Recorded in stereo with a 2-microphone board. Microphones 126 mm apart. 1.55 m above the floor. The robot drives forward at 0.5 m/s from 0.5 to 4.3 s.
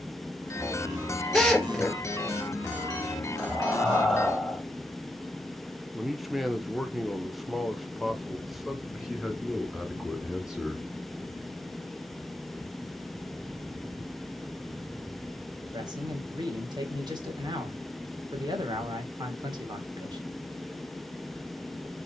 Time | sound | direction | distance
1.3 | a drill | centre (ahead or behind) | 3.5 m
3.4 | breathing | centre (ahead or behind) | 1.4 m
5.9 | a man speaking | centre (ahead or behind) | 0.8 m
8.9 | a man speaking | 5° right (ahead or behind) | 2 m
15.7 | a man speaking | 35° right (ahead or behind) | 1.6 m